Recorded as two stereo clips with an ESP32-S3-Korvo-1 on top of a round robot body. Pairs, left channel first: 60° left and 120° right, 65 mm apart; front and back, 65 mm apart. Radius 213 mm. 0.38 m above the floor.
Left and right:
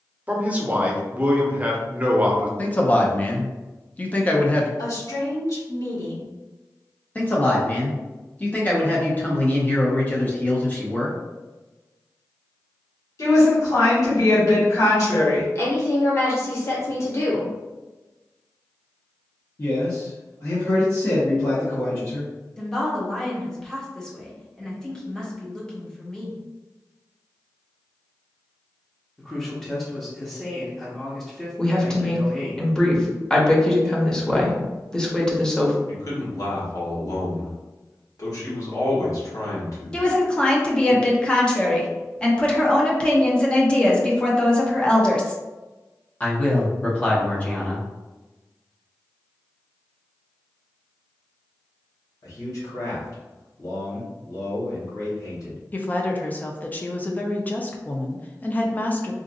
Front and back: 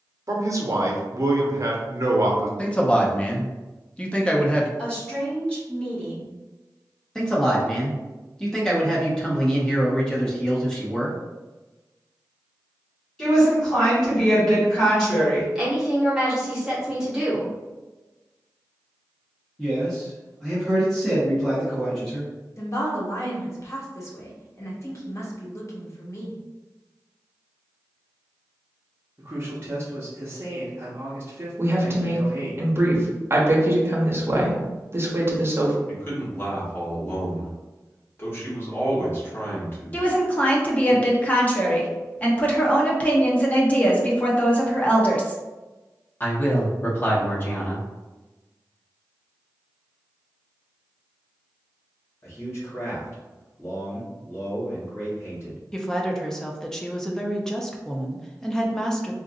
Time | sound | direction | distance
0.3 | a man speaking | straight behind | 1.1 m
2.6 | a man speaking | 45° left | 0.9 m
4.8 | a woman speaking | 70° left | 1.7 m
7.2 | a man speaking | 65° left | 1.2 m
13.2 | a woman speaking | 80° left | 2.0 m
15.6 | a woman speaking | 100° left | 1.6 m
19.6 | a man speaking | 85° left | 1.3 m
22.6 | a woman speaking | 20° right | 1.4 m
29.2 | a man speaking | 135° left | 1.1 m
31.6 | a woman speaking | 135° left | 1.2 m
35.9 | a man speaking | 45° left | 1.7 m
39.9 | a woman speaking | 15° left | 1.0 m
46.2 | a man speaking | 15° left | 1.4 m
52.2 | a man speaking | 40° left | 2.0 m
55.7 | a woman speaking | 70° left | 0.8 m